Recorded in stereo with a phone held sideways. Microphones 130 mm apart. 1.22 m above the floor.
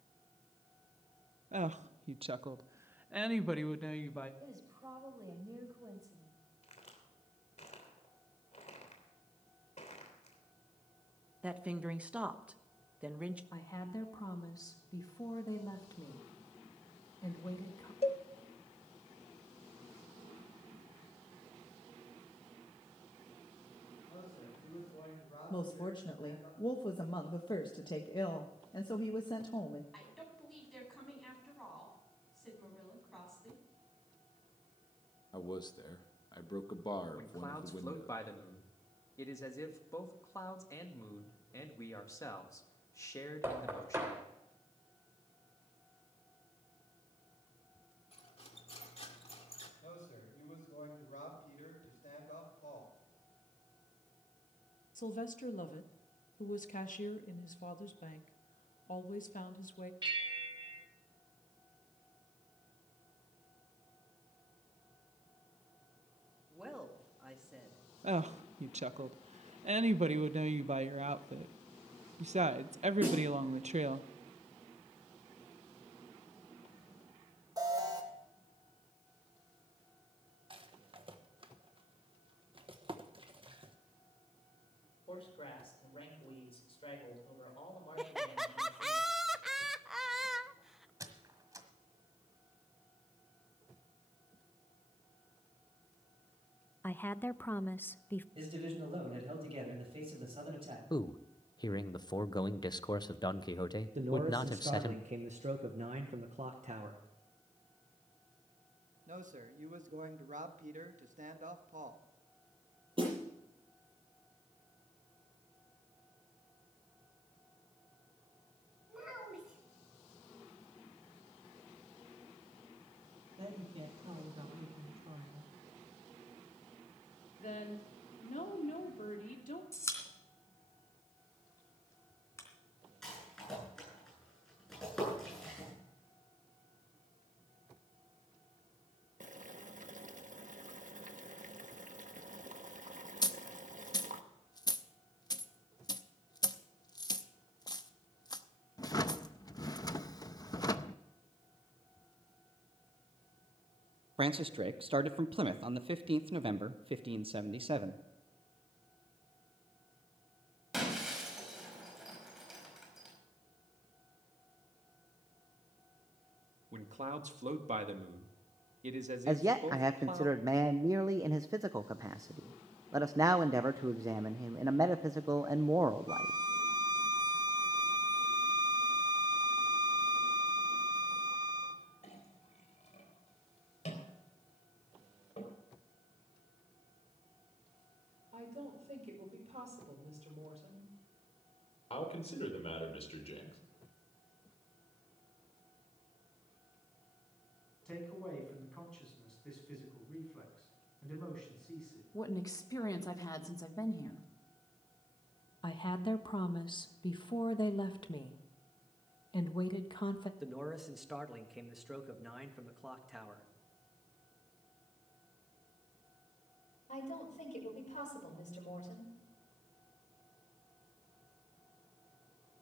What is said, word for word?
Oh, he chuckled. Anybody would know you by... It is probably a mere coincidence. That fingering stopped. Then Rinch... I had their promise before they left me, and waited... Most fortunately, Wolf was among the first to take ill, and so he was sent home. And I don't believe they're coming after all, said Marilla crossly. I was there. I broke a bar when of one clouds of the float by the moon. It is as if both clouds and moon, and we ourselves, shared in the motion. No, sir. He was going to rob Peter to stand off Paul. Sylvester Lovett, who was cashier in his father's bank, always found his way. Well, I said. Oh, he chuckled. Anybody would know you by your outfit. Besides, everybody along the trail. Horse grass and rank weeds straggled over all the marshy land. I had their promise. His division alone had held together in the face of the southern attack. Who, hearing the foregoing discourse of Don Quixote, would not have set him... came the stroke of nine from the clock tower. No, sir. You was going to rob Peter to stand off Paul. That you can't tell without even trying. Then, no, no, Bertie, don't... Francis Drake started from Plymouth on the fifteenth of November, fifteen seventy-seven. When clouds float by the moon, it is as if... As yet, I have considered man merely in his physical capacity. Let us now endeavor to examine him in a metaphysical and moral light. Possible, Mister Morton. I'll consider the matter, Mister Jenks. Take away from the consciousness this physical reflex, and emotion ceases. What an experience I've had since I've been here. I had their promise before they left me, and waited confident. The Norris and startling came the stroke of nine from the clock tower. I don't think it will be possible, Mister Morton.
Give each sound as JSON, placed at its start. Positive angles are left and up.
{"t": 1.5, "sound": "a woman speaking", "side_deg": -70, "distance_m": 0.7}
{"t": 4.4, "sound": "a woman speaking", "side_deg": -25, "distance_m": 5.0}
{"t": 6.6, "sound": "a crack", "side_deg": 60, "distance_m": 3.0}
{"t": 11.4, "sound": "a woman speaking", "side_deg": -10, "distance_m": 1.1}
{"t": 13.5, "sound": "a woman speaking", "side_deg": 30, "distance_m": 1.6}
{"t": 18.0, "sound": "a cowbell", "side_deg": 50, "distance_m": 1.0}
{"t": 24.1, "sound": "a man speaking", "side_deg": 35, "distance_m": 5.0}
{"t": 25.5, "sound": "a woman speaking", "side_deg": 35, "distance_m": 1.1}
{"t": 29.9, "sound": "a woman speaking", "side_deg": 5, "distance_m": 9.5}
{"t": 35.3, "sound": "a man speaking", "side_deg": 35, "distance_m": 1.0}
{"t": 37.1, "sound": "a man speaking", "side_deg": 25, "distance_m": 2.0}
{"t": 43.4, "sound": "knocking", "side_deg": -20, "distance_m": 3.0}
{"t": 48.1, "sound": "cutlery clinking", "side_deg": 50, "distance_m": 2.0}
{"t": 49.8, "sound": "a man speaking", "side_deg": 80, "distance_m": 6.5}
{"t": 55.0, "sound": "a woman speaking", "side_deg": 90, "distance_m": 1.3}
{"t": 60.0, "sound": "a bell", "side_deg": -35, "distance_m": 0.9}
{"t": 66.5, "sound": "a woman speaking", "side_deg": -5, "distance_m": 2.5}
{"t": 68.0, "sound": "a woman speaking", "side_deg": -60, "distance_m": 0.7}
{"t": 73.0, "sound": "a snare drum", "side_deg": -15, "distance_m": 9.5}
{"t": 77.6, "sound": "an alarm", "side_deg": -30, "distance_m": 1.7}
{"t": 80.5, "sound": "a rattle", "side_deg": -40, "distance_m": 1.2}
{"t": 85.1, "sound": "a man speaking", "side_deg": 45, "distance_m": 5.5}
{"t": 88.0, "sound": "laughter", "side_deg": -5, "distance_m": 0.8}
{"t": 91.0, "sound": "a squeak", "side_deg": -25, "distance_m": 1.6}
{"t": 96.8, "sound": "a woman speaking", "side_deg": 15, "distance_m": 0.6}
{"t": 98.3, "sound": "a man speaking", "side_deg": -45, "distance_m": 6.0}
{"t": 100.9, "sound": "a man speaking", "side_deg": 30, "distance_m": 0.7}
{"t": 104.0, "sound": "a man speaking", "side_deg": -65, "distance_m": 1.2}
{"t": 109.1, "sound": "a man speaking", "side_deg": -75, "distance_m": 1.3}
{"t": 113.0, "sound": "a snare drum", "side_deg": -40, "distance_m": 5.5}
{"t": 118.9, "sound": "a child speaking", "side_deg": -5, "distance_m": 9.5}
{"t": 123.4, "sound": "a woman speaking", "side_deg": -45, "distance_m": 2.5}
{"t": 127.4, "sound": "a woman speaking", "side_deg": 75, "distance_m": 2.5}
{"t": 129.7, "sound": "a pop", "side_deg": 20, "distance_m": 3.5}
{"t": 133.0, "sound": "a rattle", "side_deg": 5, "distance_m": 9.0}
{"t": 139.2, "sound": "boiling", "side_deg": -80, "distance_m": 1.2}
{"t": 143.2, "sound": "a dropped coin", "side_deg": 30, "distance_m": 0.6}
{"t": 148.8, "sound": "a drawer", "side_deg": 30, "distance_m": 0.5}
{"t": 154.2, "sound": "a man speaking", "side_deg": -45, "distance_m": 0.8}
{"t": 160.7, "sound": "breaking glass", "side_deg": -5, "distance_m": 5.0}
{"t": 166.7, "sound": "a man speaking", "side_deg": -65, "distance_m": 1.4}
{"t": 169.3, "sound": "a man speaking", "side_deg": -25, "distance_m": 0.5}
{"t": 176.1, "sound": "a violin", "side_deg": -30, "distance_m": 0.7}
{"t": 182.0, "sound": "a clink", "side_deg": 65, "distance_m": 4.0}
{"t": 188.3, "sound": "a woman speaking", "side_deg": -60, "distance_m": 5.5}
{"t": 191.9, "sound": "a man speaking", "side_deg": 55, "distance_m": 4.0}
{"t": 197.8, "sound": "a man speaking", "side_deg": 5, "distance_m": 9.5}
{"t": 202.1, "sound": "a woman speaking", "side_deg": 25, "distance_m": 1.7}
{"t": 205.6, "sound": "a woman speaking", "side_deg": 35, "distance_m": 1.3}
{"t": 210.4, "sound": "a man speaking", "side_deg": 0, "distance_m": 2.0}
{"t": 216.9, "sound": "a woman speaking", "side_deg": 80, "distance_m": 5.5}